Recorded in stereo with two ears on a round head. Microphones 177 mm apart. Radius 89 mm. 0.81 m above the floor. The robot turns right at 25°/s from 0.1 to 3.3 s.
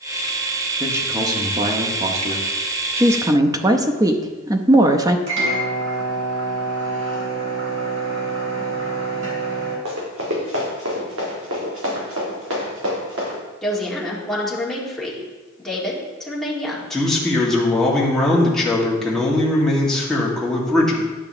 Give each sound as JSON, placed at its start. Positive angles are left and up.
{"t": 0.8, "sound": "a man speaking", "azimuth_deg": -165, "distance_m": 1.1}
{"t": 3.0, "sound": "a woman speaking", "side_deg": -15, "distance_m": 0.7}
{"t": 5.3, "sound": "a microwave", "side_deg": -80, "distance_m": 3.0}
{"t": 9.8, "sound": "running footsteps", "side_deg": -75, "distance_m": 3.0}
{"t": 13.6, "sound": "a woman speaking", "side_deg": 0, "distance_m": 1.8}
{"t": 16.9, "sound": "a man speaking", "side_deg": 0, "distance_m": 1.8}